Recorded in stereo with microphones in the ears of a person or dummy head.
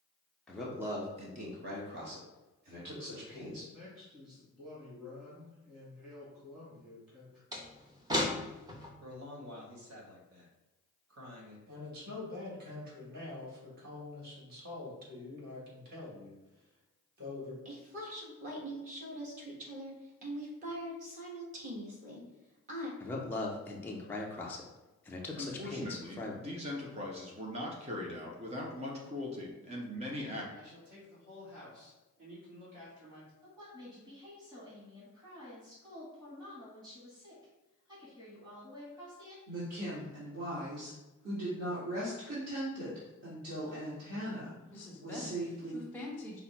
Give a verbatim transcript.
I wrote love in ink right across it, and I took such pains. Next is the Bloody Run in Hail Columbia country. For a long while, he sat like that, crying. And it's no bad country now for calmness and solitude, I can tell you. Though the A flash of lightning showed us to each other, and we fired simultaneously. I I wrote love in ink right across it, and I took such pains, for Unfortunately, I these enterprises were not carried out without much cruelty, and many acts. I shall take the whole house, and you can look after my. But what made you behave so, Amy, and cry and scold poor Mamma when she was sick? I could hear you all the way across the. The Kim and Wise, who did not rest contented until Aunt Hannah Missus was Bennet, safely who fancied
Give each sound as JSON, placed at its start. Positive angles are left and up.
{"t": 0.5, "sound": "a man speaking", "side_deg": 0, "distance_m": 0.8}
{"t": 3.7, "sound": "a man speaking", "side_deg": -20, "distance_m": 2.0}
{"t": 7.5, "sound": "a door slam", "side_deg": -15, "distance_m": 0.7}
{"t": 9.0, "sound": "a man speaking", "side_deg": -85, "distance_m": 1.3}
{"t": 11.7, "sound": "a man speaking", "side_deg": -50, "distance_m": 2.0}
{"t": 17.6, "sound": "a woman speaking", "side_deg": -40, "distance_m": 1.4}
{"t": 23.0, "sound": "a man speaking", "side_deg": 5, "distance_m": 0.5}
{"t": 25.4, "sound": "a man speaking", "side_deg": -30, "distance_m": 0.6}
{"t": 30.5, "sound": "a man speaking", "side_deg": -40, "distance_m": 1.8}
{"t": 33.4, "sound": "a woman speaking", "side_deg": -20, "distance_m": 1.6}
{"t": 39.5, "sound": "a woman speaking", "side_deg": -45, "distance_m": 1.7}
{"t": 44.7, "sound": "a woman speaking", "side_deg": 0, "distance_m": 1.0}